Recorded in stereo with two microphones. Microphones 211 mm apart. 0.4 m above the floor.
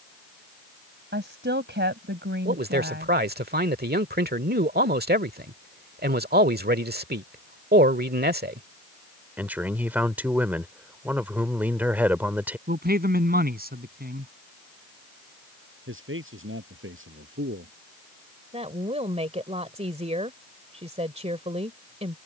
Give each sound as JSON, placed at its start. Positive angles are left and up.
{"t": 1.1, "sound": "a woman speaking", "side_deg": -60}
{"t": 2.5, "sound": "a man speaking", "side_deg": -50}
{"t": 9.4, "sound": "a man speaking", "side_deg": -10}
{"t": 12.7, "sound": "a man speaking", "side_deg": -50}
{"t": 15.9, "sound": "a man speaking", "side_deg": -70}
{"t": 18.5, "sound": "a woman speaking", "side_deg": -30}